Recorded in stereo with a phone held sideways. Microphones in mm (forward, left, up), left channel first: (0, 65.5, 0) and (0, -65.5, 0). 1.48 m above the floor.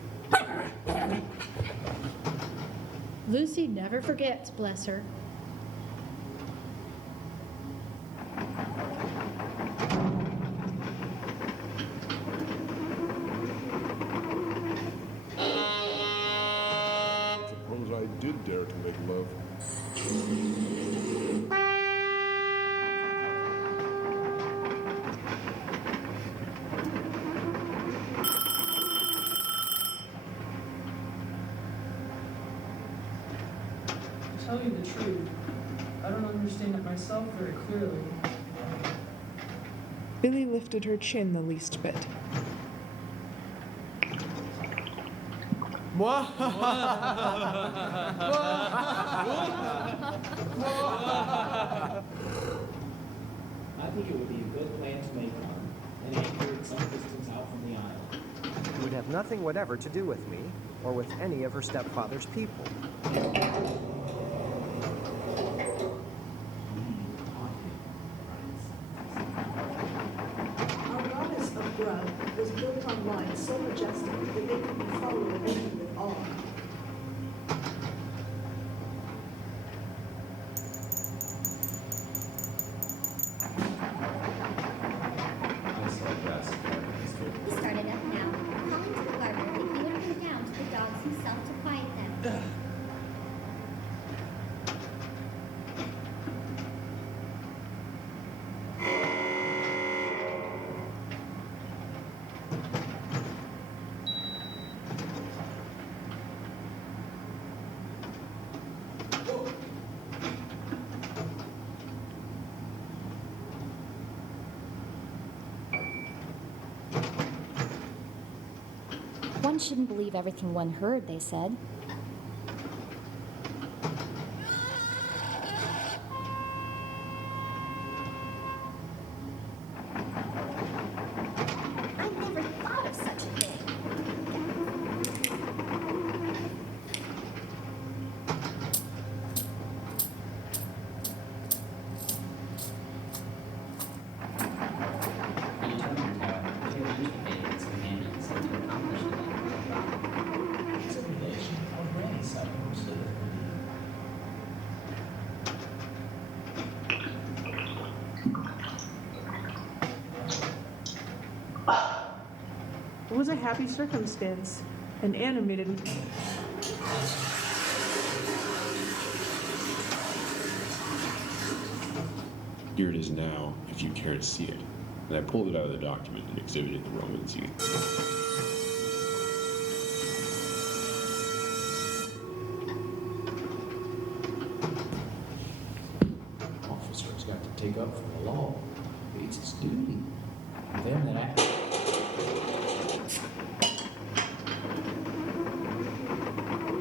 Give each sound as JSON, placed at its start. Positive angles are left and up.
{"t": 0.3, "sound": "a dog barking", "side_deg": 15, "distance_m": 0.9}
{"t": 3.3, "sound": "a woman speaking", "side_deg": -80, "distance_m": 1.0}
{"t": 9.9, "sound": "a door slam", "side_deg": -10, "distance_m": 9.0}
{"t": 15.4, "sound": "a violin", "side_deg": 35, "distance_m": 2.5}
{"t": 17.5, "sound": "a man speaking", "side_deg": 55, "distance_m": 1.0}
{"t": 19.6, "sound": "a running tap", "side_deg": -40, "distance_m": 3.5}
{"t": 21.5, "sound": "a trumpet", "side_deg": -30, "distance_m": 1.9}
{"t": 28.2, "sound": "a phone ringing", "side_deg": -10, "distance_m": 1.0}
{"t": 34.3, "sound": "a woman speaking", "side_deg": 15, "distance_m": 6.5}
{"t": 40.2, "sound": "a woman speaking", "side_deg": 70, "distance_m": 0.5}
{"t": 44.0, "sound": "a gasp", "side_deg": -65, "distance_m": 1.0}
{"t": 45.9, "sound": "laughter", "side_deg": 0, "distance_m": 0.5}
{"t": 52.1, "sound": "breathing", "side_deg": 15, "distance_m": 5.0}
{"t": 53.8, "sound": "a man speaking", "side_deg": -75, "distance_m": 2.5}
{"t": 58.8, "sound": "a man speaking", "side_deg": -20, "distance_m": 0.6}
{"t": 63.1, "sound": "a sliding door", "side_deg": -65, "distance_m": 2.5}
{"t": 66.6, "sound": "a man speaking", "side_deg": 20, "distance_m": 8.0}
{"t": 70.9, "sound": "a woman speaking", "side_deg": -5, "distance_m": 6.0}
{"t": 75.5, "sound": "a snare drum", "side_deg": -60, "distance_m": 5.5}
{"t": 80.6, "sound": "a bell", "side_deg": -50, "distance_m": 1.4}
{"t": 83.6, "sound": "a snare drum", "side_deg": -15, "distance_m": 9.5}
{"t": 85.7, "sound": "a man speaking", "side_deg": -15, "distance_m": 3.5}
{"t": 87.5, "sound": "a woman speaking", "side_deg": -80, "distance_m": 3.0}
{"t": 92.2, "sound": "a gasp", "side_deg": 5, "distance_m": 2.0}
{"t": 98.8, "sound": "a car horn", "side_deg": 15, "distance_m": 9.5}
{"t": 104.1, "sound": "a chime", "side_deg": -5, "distance_m": 2.0}
{"t": 109.2, "sound": "a shout", "side_deg": -10, "distance_m": 6.5}
{"t": 115.7, "sound": "a piano", "side_deg": -60, "distance_m": 3.0}
{"t": 119.4, "sound": "a woman speaking", "side_deg": -45, "distance_m": 0.6}
{"t": 124.4, "sound": "crying", "side_deg": 75, "distance_m": 1.2}
{"t": 126.1, "sound": "a trumpet", "side_deg": 25, "distance_m": 5.5}
{"t": 132.0, "sound": "a woman speaking", "side_deg": 20, "distance_m": 2.5}
{"t": 133.4, "sound": "a crack", "side_deg": -35, "distance_m": 1.9}
{"t": 138.7, "sound": "a dropped coin", "side_deg": 35, "distance_m": 1.4}
{"t": 145.6, "sound": "a man speaking", "side_deg": 5, "distance_m": 9.5}
{"t": 150.8, "sound": "a man speaking", "side_deg": -55, "distance_m": 6.5}
{"t": 156.9, "sound": "a gasp", "side_deg": 0, "distance_m": 9.0}
{"t": 163.1, "sound": "a woman speaking", "side_deg": 20, "distance_m": 0.9}
{"t": 165.8, "sound": "a toilet flushing", "side_deg": -10, "distance_m": 9.5}
{"t": 172.8, "sound": "a man speaking", "side_deg": 50, "distance_m": 1.4}
{"t": 177.6, "sound": "an alarm", "side_deg": 0, "distance_m": 9.5}
{"t": 182.2, "sound": "a ringtone", "side_deg": 25, "distance_m": 7.0}
{"t": 184.9, "sound": "footsteps", "side_deg": -15, "distance_m": 2.0}
{"t": 186.6, "sound": "a man speaking", "side_deg": -45, "distance_m": 4.0}
{"t": 191.4, "sound": "crushing", "side_deg": 50, "distance_m": 1.6}
{"t": 193.1, "sound": "a hiss", "side_deg": -80, "distance_m": 1.5}